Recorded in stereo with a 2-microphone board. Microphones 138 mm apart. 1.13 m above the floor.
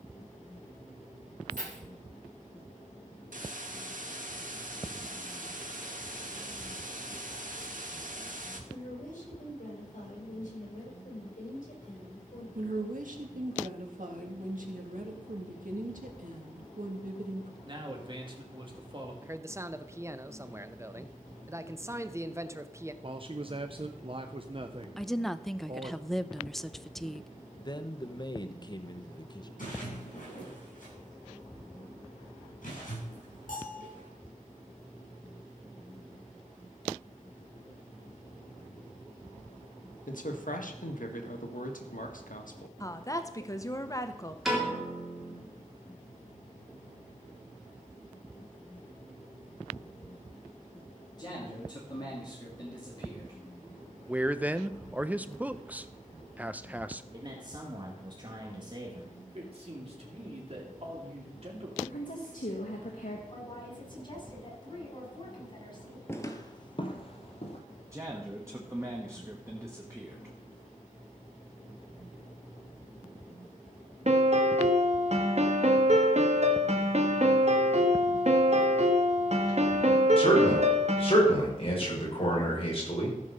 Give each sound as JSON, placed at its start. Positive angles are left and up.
{"t": 1.5, "sound": "keys jangling", "side_deg": -70, "distance_m": 3.0}
{"t": 3.3, "sound": "a hiss", "side_deg": -70, "distance_m": 1.4}
{"t": 8.7, "sound": "a woman speaking", "side_deg": 65, "distance_m": 6.0}
{"t": 12.6, "sound": "a woman speaking", "side_deg": -70, "distance_m": 2.0}
{"t": 17.6, "sound": "a man speaking", "side_deg": -35, "distance_m": 2.5}
{"t": 19.2, "sound": "a man speaking", "side_deg": -20, "distance_m": 0.7}
{"t": 23.0, "sound": "a man speaking", "side_deg": -40, "distance_m": 0.6}
{"t": 25.0, "sound": "a woman speaking", "side_deg": 0, "distance_m": 0.5}
{"t": 27.6, "sound": "a man speaking", "side_deg": 30, "distance_m": 0.8}
{"t": 29.6, "sound": "a splash", "side_deg": 70, "distance_m": 7.5}
{"t": 33.5, "sound": "a bell", "side_deg": 70, "distance_m": 6.0}
{"t": 40.1, "sound": "a man speaking", "side_deg": 70, "distance_m": 1.6}
{"t": 42.8, "sound": "a woman speaking", "side_deg": 25, "distance_m": 0.9}
{"t": 44.5, "sound": "a piano", "side_deg": 0, "distance_m": 3.0}
{"t": 51.2, "sound": "a man speaking", "side_deg": 30, "distance_m": 2.5}
{"t": 54.1, "sound": "a man speaking", "side_deg": -10, "distance_m": 0.6}
{"t": 57.1, "sound": "a man speaking", "side_deg": -30, "distance_m": 1.9}
{"t": 59.4, "sound": "a man speaking", "side_deg": -45, "distance_m": 3.0}
{"t": 61.8, "sound": "a woman speaking", "side_deg": 75, "distance_m": 1.6}
{"t": 63.3, "sound": "a woman speaking", "side_deg": 35, "distance_m": 7.5}
{"t": 66.1, "sound": "footsteps", "side_deg": 15, "distance_m": 1.2}
{"t": 67.9, "sound": "a man speaking", "side_deg": -20, "distance_m": 1.3}
{"t": 74.1, "sound": "a piano", "side_deg": -50, "distance_m": 1.2}
{"t": 80.2, "sound": "a man speaking", "side_deg": 45, "distance_m": 5.5}